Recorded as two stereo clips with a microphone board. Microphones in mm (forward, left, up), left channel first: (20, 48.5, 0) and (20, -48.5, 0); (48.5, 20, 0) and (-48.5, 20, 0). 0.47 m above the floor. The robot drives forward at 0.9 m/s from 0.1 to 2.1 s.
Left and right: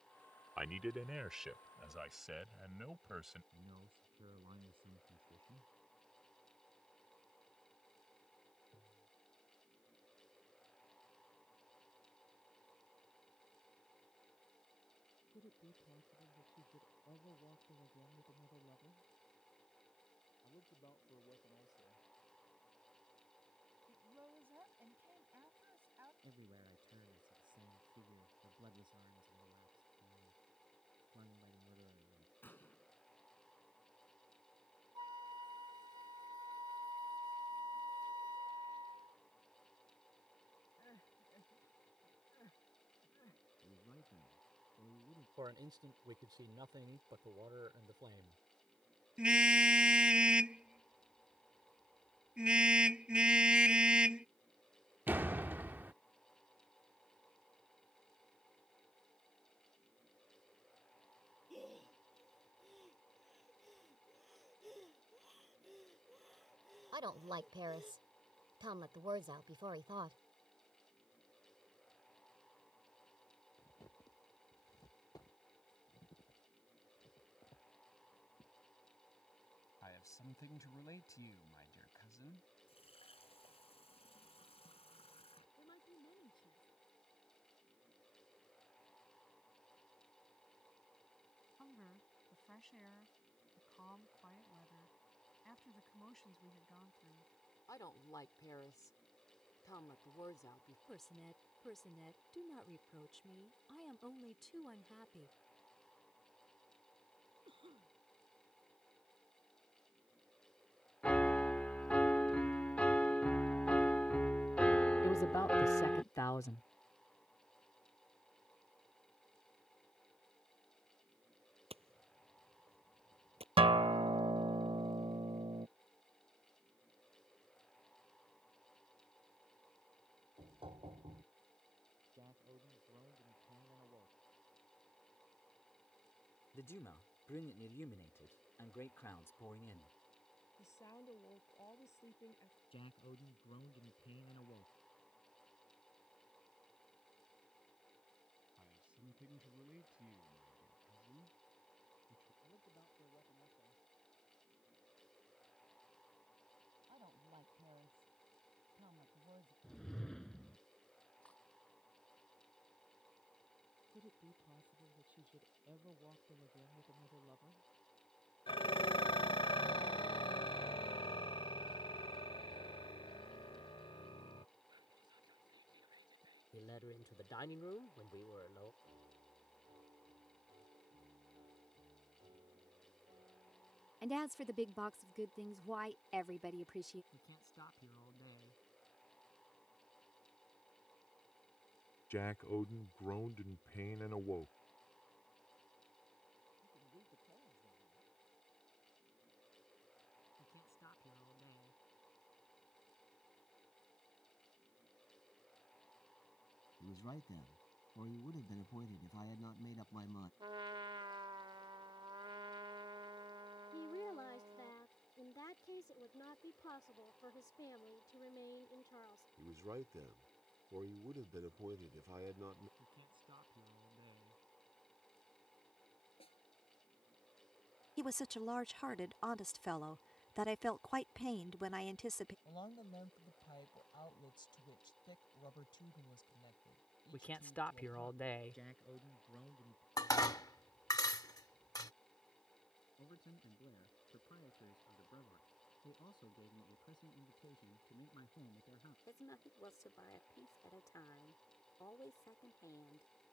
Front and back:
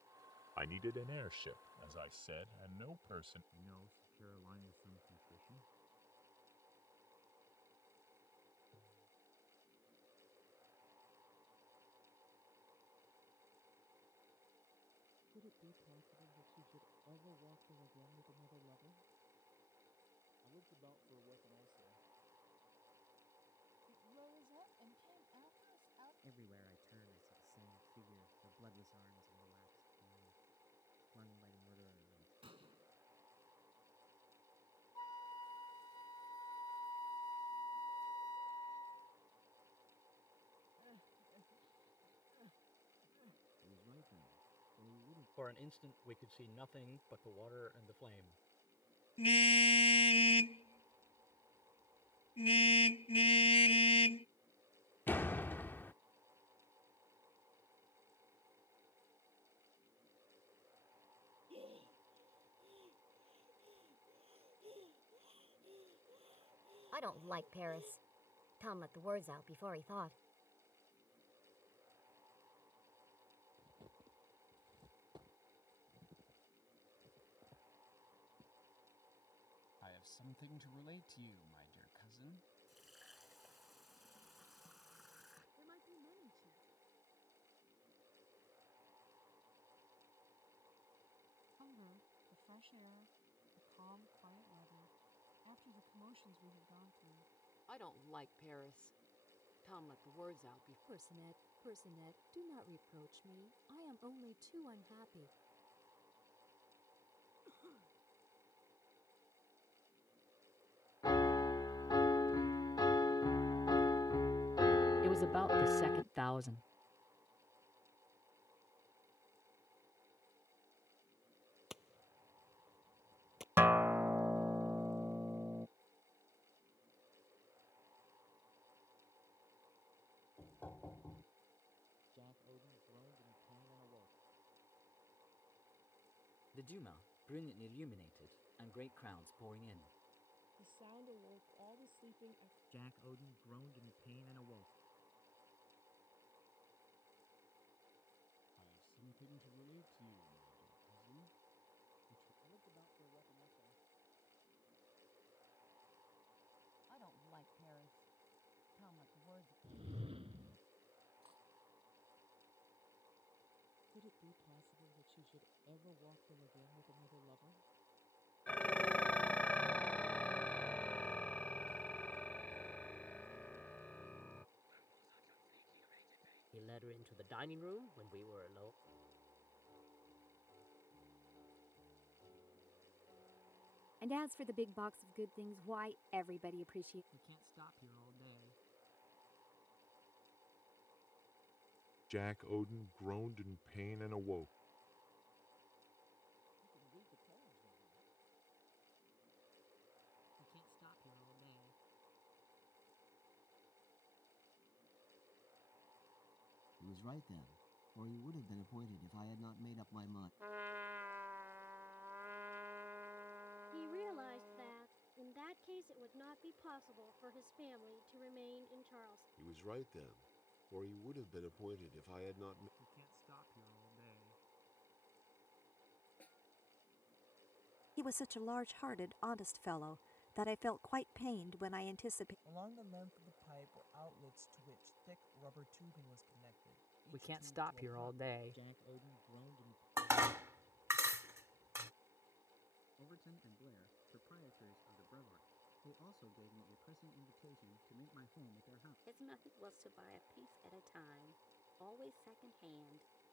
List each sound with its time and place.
0.6 s a man speaking: 160° right; by 3.4 s 175° right
3.5 s a man speaking: 110° right
8.7 s tapping: 140° right
15.3 s a woman speaking: 140° left
20.4 s a man speaking: 145° left
23.9 s a woman speaking: 155° right
26.2 s a man speaking: 125° right
32.4 s a gunshot: 160° left
35.0 s a flute: 45° right
40.8 s crying: 150° left
43.6 s a man speaking: 165° left
45.4 s a man speaking: 75° right
49.2 s a car horn: 10° right
55.1 s a door slam: 40° right
61.5 s breathing: straight behind
66.9 s a woman speaking: 115° right
73.6 s footsteps: 150° left; by 78.5 s 120° left
79.8 s a man speaking: 35° left
82.7 s a running tap: 90° left
85.6 s a woman speaking: 130° left
91.6 s a woman speaking: 175° left
97.7 s a woman speaking: 70° left
100.9 s a woman speaking: 175° left
107.5 s a cough: 115° right
111.0 s a piano: 15° left
115.0 s a man speaking: 95° left
121.7 s hammering: 95° right
123.6 s a guitar: 115° right
130.4 s knocking: 75° right
132.1 s a man speaking: 145° right
136.5 s a man speaking: 55° left
140.6 s a woman speaking: 150° left
142.7 s a man speaking: 70° left
148.6 s a man speaking: 10° right
152.4 s a man speaking: 35° left
156.9 s a woman speaking: 75° right
159.6 s a whoosh: 175° left
161.2 s cutlery clinking: 170° left
163.9 s a woman speaking: 165° right
168.5 s dishes clattering: 75° left
174.7 s whispering: 130° right
176.5 s a man speaking: 115° left
178.8 s a piano: 125° right
184.0 s a woman speaking: 175° right
187.1 s a man speaking: 140° left
192.1 s a man speaking: 90° left
196.6 s a man speaking: 145° right
200.4 s a man speaking: 30° left
206.8 s a man speaking: 40° left
210.4 s a trumpet: 115° right
213.7 s a woman speaking: 110° left
219.4 s a man speaking: 85° right
222.8 s a man speaking: 120° right
226.2 s a snare drum: 75° left
228.0 s a woman speaking: 10° left
232.4 s a woman speaking: 120° left
237.1 s a man speaking: 155° left
238.5 s a man speaking: 5° left
240.0 s dishes clattering: 125° left
243.0 s a man speaking: 50° left
249.1 s a woman speaking: 105° left